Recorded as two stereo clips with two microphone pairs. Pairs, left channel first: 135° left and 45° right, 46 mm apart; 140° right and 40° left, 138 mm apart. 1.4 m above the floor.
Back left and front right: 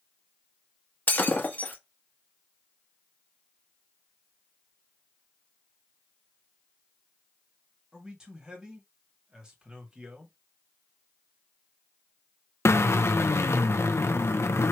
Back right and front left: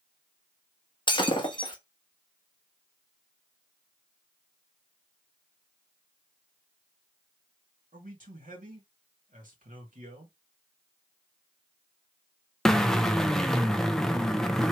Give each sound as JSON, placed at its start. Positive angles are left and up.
{"t": 1.1, "sound": "breaking glass", "azimuth_deg": 170, "distance_m": 1.0}
{"t": 7.9, "sound": "a man speaking", "azimuth_deg": 25, "distance_m": 2.5}
{"t": 12.7, "sound": "a drill", "azimuth_deg": 130, "distance_m": 0.6}